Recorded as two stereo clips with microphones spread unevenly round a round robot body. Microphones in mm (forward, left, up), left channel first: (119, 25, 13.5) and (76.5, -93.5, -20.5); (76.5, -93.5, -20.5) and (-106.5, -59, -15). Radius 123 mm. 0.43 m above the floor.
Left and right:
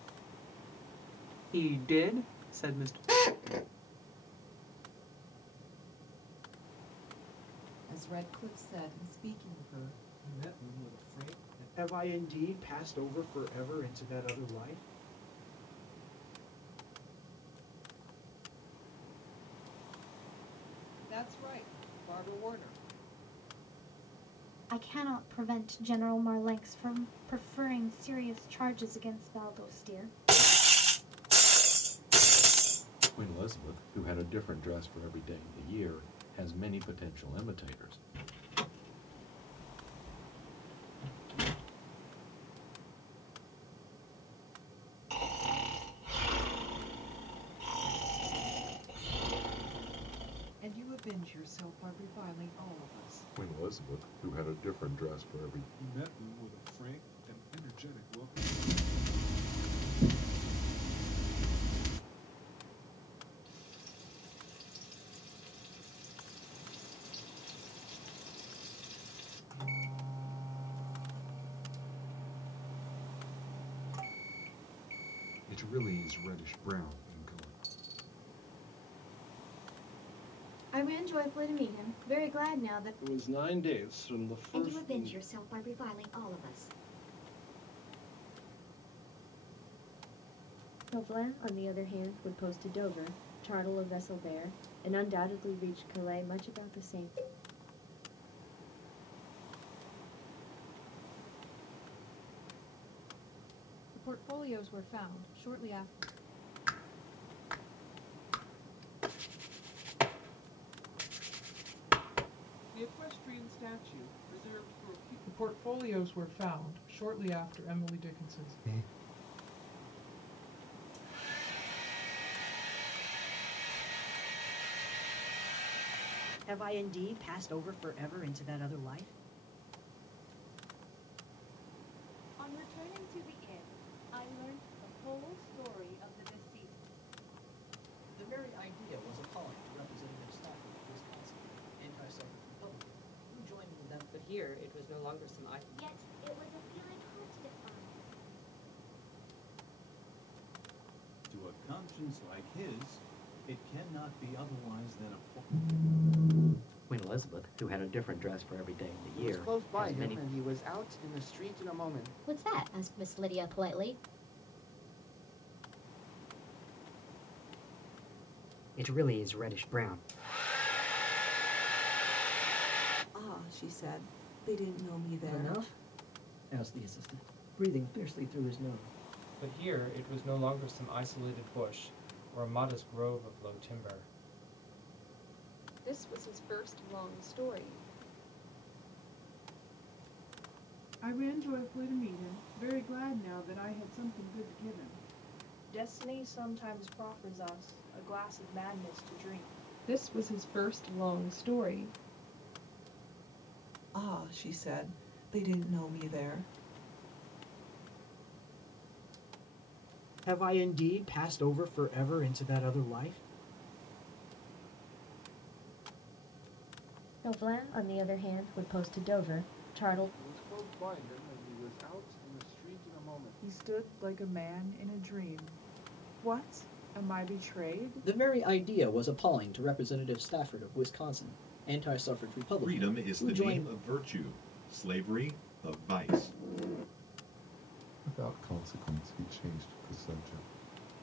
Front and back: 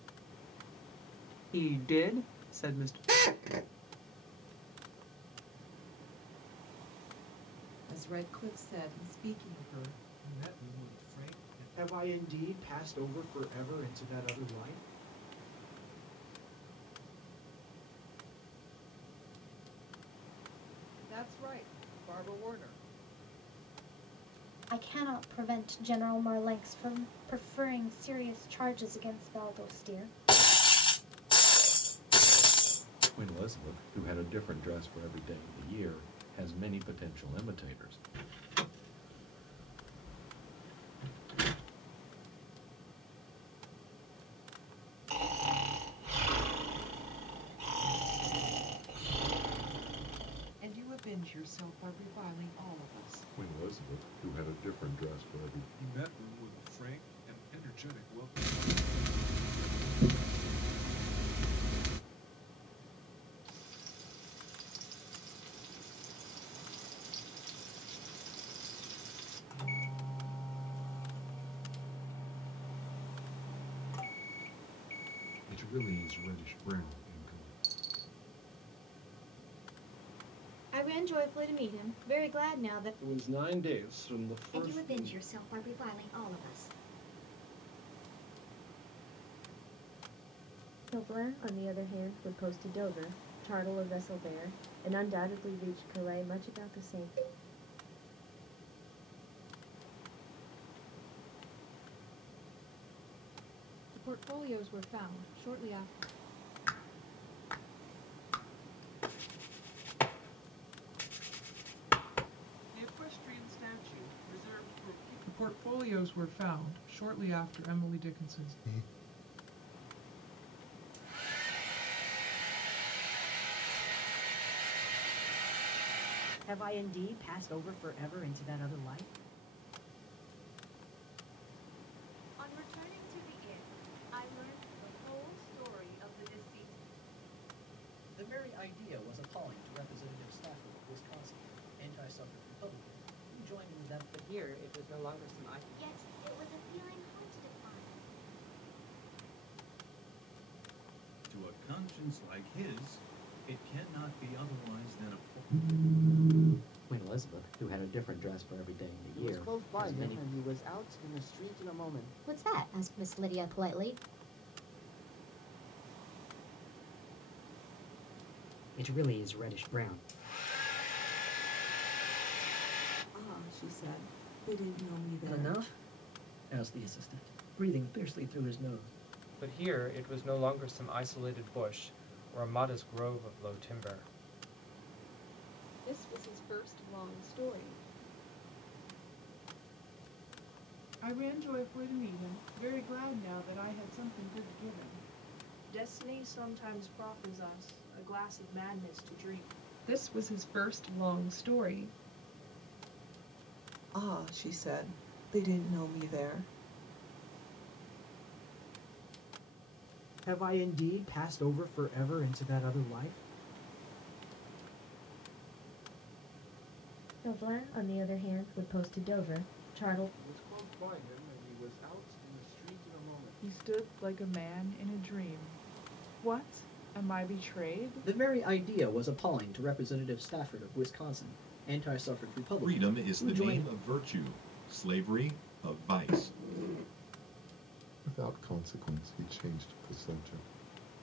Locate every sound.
1.5 s a woman speaking: 75° right, 1.0 m
3.1 s a drill: straight behind, 1.8 m
7.9 s a woman speaking: 165° right, 2 m
10.2 s a man speaking: 155° left, 2 m
11.8 s a man speaking: 120° left, 1.3 m
14.3 s a finger snap: 140° right, 2.5 m
21.1 s a woman speaking: 95° left, 0.8 m
24.7 s a woman speaking: 130° right, 1.9 m
30.3 s breaking glass: 75° right, 1.1 m
33.2 s a man speaking: 125° left, 1.0 m
38.1 s a door slam: 170° left, 2.5 m
45.1 s snoring: 140° right, 1.9 m
50.6 s a woman speaking: 150° right, 2.5 m
53.4 s a man speaking: 5° left, 0.8 m
55.8 s a man speaking: 170° right, 1.6 m
58.4 s a thud: 165° right, 2.0 m
63.5 s frying: 175° left, 2 m
69.5 s a microwave: 80° right, 0.7 m
75.5 s a man speaking: 15° left, 1.3 m
77.6 s a dropped coin: 170° right, 0.8 m
80.7 s a woman speaking: 140° right, 1.4 m
83.0 s a man speaking: 120° left, 0.9 m
84.5 s a woman speaking: 175° left, 1.5 m
90.9 s a woman speaking: 105° left, 0.8 m
97.2 s a cowbell: 150° left, 1.7 m
104.0 s a woman speaking: 125° left, 0.8 m
106.0 s a clap: 80° right, 1.0 m
112.7 s a woman speaking: 160° left, 1.8 m
115.3 s a woman speaking: 175° left, 2.0 m
118.7 s breathing: 35° right, 0.7 m
120.9 s a hair dryer: 150° right, 1.6 m
126.5 s a man speaking: 70° right, 0.9 m
132.4 s a woman speaking: straight behind, 2.5 m
138.2 s a man speaking: 150° right, 2 m
144.1 s a man speaking: 90° left, 1.1 m
145.7 s a woman speaking: 175° right, 2.5 m
151.3 s a man speaking: 160° right, 1.9 m
155.5 s a phone buzzing: straight behind, 1.8 m
156.9 s a man speaking: 25° right, 0.8 m
159.2 s a man speaking: 45° right, 0.8 m
162.3 s a woman speaking: 130° right, 0.9 m
168.8 s a man speaking: 20° right, 0.8 m
170.1 s a hair dryer: 20° right, 0.7 m
173.1 s a woman speaking: straight ahead, 0.8 m
175.3 s a man speaking: 150° right, 1.5 m
179.4 s a man speaking: 105° right, 1.5 m
185.8 s a woman speaking: 10° left, 0.9 m
191.0 s a woman speaking: 145° right, 2.5 m
195.7 s a woman speaking: 170° left, 1.8 m
199.9 s a woman speaking: 175° left, 2.5 m
203.9 s a woman speaking: 125° right, 1.8 m
210.3 s a man speaking: 40° left, 0.8 m
217.2 s a woman speaking: 25° left, 1.1 m
220.2 s a man speaking: 170° left, 1.6 m
223.4 s a woman speaking: 85° right, 1.0 m
228.0 s a man speaking: 70° left, 0.8 m
232.6 s a man speaking: 130° right, 2.5 m
236.1 s a sliding door: 150° right, 2.5 m
238.1 s a man speaking: 140° right, 1.2 m